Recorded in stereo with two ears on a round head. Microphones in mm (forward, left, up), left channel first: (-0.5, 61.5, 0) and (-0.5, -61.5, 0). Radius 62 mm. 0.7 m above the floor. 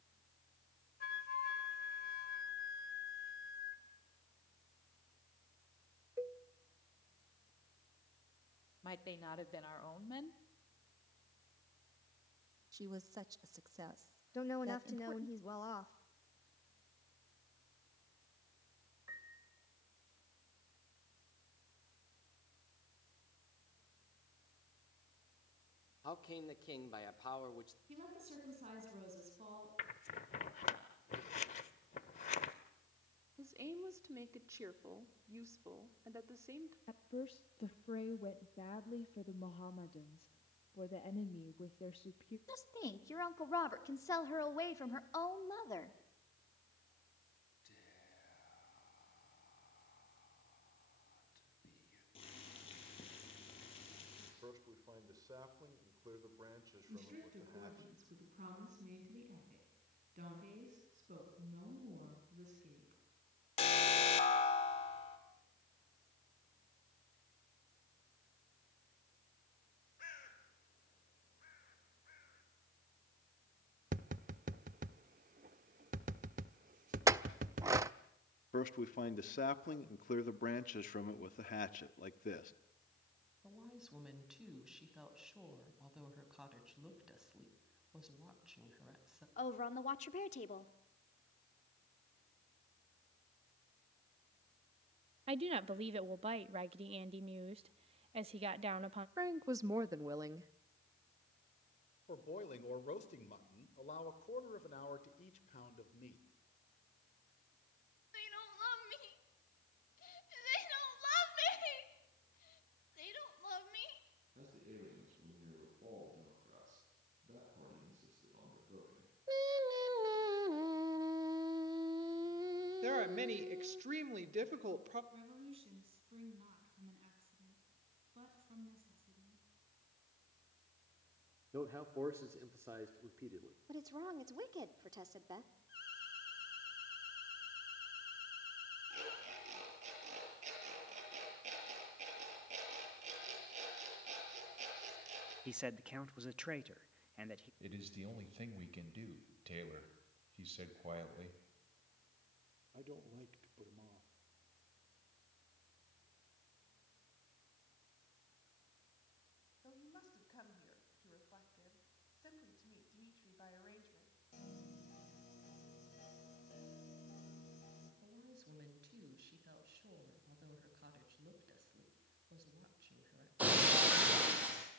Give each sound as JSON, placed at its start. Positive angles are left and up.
{"t": 1.0, "sound": "a flute", "side_deg": 75, "distance_m": 2.5}
{"t": 6.2, "sound": "a cowbell", "side_deg": -20, "distance_m": 1.1}
{"t": 8.8, "sound": "a woman speaking", "side_deg": 30, "distance_m": 1.3}
{"t": 12.7, "sound": "a woman speaking", "side_deg": -25, "distance_m": 0.8}
{"t": 14.3, "sound": "a woman speaking", "side_deg": 20, "distance_m": 0.6}
{"t": 19.1, "sound": "a piano", "side_deg": -25, "distance_m": 2.5}
{"t": 26.0, "sound": "a man speaking", "side_deg": 30, "distance_m": 1.4}
{"t": 27.9, "sound": "a woman speaking", "side_deg": -50, "distance_m": 6.0}
{"t": 29.8, "sound": "scissors", "side_deg": 55, "distance_m": 0.9}
{"t": 33.4, "sound": "a woman speaking", "side_deg": -20, "distance_m": 1.6}
{"t": 36.9, "sound": "a woman speaking", "side_deg": 40, "distance_m": 1.0}
{"t": 42.5, "sound": "a woman speaking", "side_deg": 25, "distance_m": 1.3}
{"t": 47.6, "sound": "whispering", "side_deg": 75, "distance_m": 6.0}
{"t": 52.1, "sound": "boiling", "side_deg": 40, "distance_m": 7.0}
{"t": 54.4, "sound": "a man speaking", "side_deg": -25, "distance_m": 3.0}
{"t": 56.9, "sound": "a woman speaking", "side_deg": -60, "distance_m": 6.0}
{"t": 63.6, "sound": "an alarm", "side_deg": 45, "distance_m": 3.5}
{"t": 70.0, "sound": "a bird", "side_deg": 65, "distance_m": 3.5}
{"t": 73.9, "sound": "tapping", "side_deg": -60, "distance_m": 0.7}
{"t": 77.1, "sound": "a clink", "side_deg": -20, "distance_m": 0.5}
{"t": 78.5, "sound": "a man speaking", "side_deg": 60, "distance_m": 1.3}
{"t": 83.4, "sound": "a woman speaking", "side_deg": -5, "distance_m": 4.5}
{"t": 89.4, "sound": "a woman speaking", "side_deg": 55, "distance_m": 1.4}
{"t": 95.3, "sound": "a woman speaking", "side_deg": -45, "distance_m": 0.6}
{"t": 99.2, "sound": "a woman speaking", "side_deg": -25, "distance_m": 0.7}
{"t": 102.1, "sound": "a man speaking", "side_deg": 55, "distance_m": 2.5}
{"t": 108.1, "sound": "crying", "side_deg": 65, "distance_m": 1.5}
{"t": 114.3, "sound": "a man speaking", "side_deg": -55, "distance_m": 8.0}
{"t": 119.3, "sound": "singing", "side_deg": -30, "distance_m": 1.2}
{"t": 122.8, "sound": "a woman speaking", "side_deg": -55, "distance_m": 1.6}
{"t": 125.1, "sound": "a woman speaking", "side_deg": -45, "distance_m": 5.5}
{"t": 131.5, "sound": "a man speaking", "side_deg": -20, "distance_m": 1.7}
{"t": 133.7, "sound": "a woman speaking", "side_deg": -25, "distance_m": 1.4}
{"t": 135.7, "sound": "an alarm", "side_deg": 85, "distance_m": 6.0}
{"t": 138.9, "sound": "an alarm clock", "side_deg": -55, "distance_m": 9.0}
{"t": 145.4, "sound": "a man speaking", "side_deg": -10, "distance_m": 0.7}
{"t": 147.6, "sound": "a man speaking", "side_deg": -45, "distance_m": 3.0}
{"t": 152.7, "sound": "a man speaking", "side_deg": -50, "distance_m": 1.7}
{"t": 159.6, "sound": "a woman speaking", "side_deg": 30, "distance_m": 4.5}
{"t": 164.3, "sound": "a piano", "side_deg": 55, "distance_m": 4.0}
{"t": 168.0, "sound": "a woman speaking", "side_deg": -80, "distance_m": 4.5}
{"t": 173.4, "sound": "breaking glass", "side_deg": -10, "distance_m": 4.5}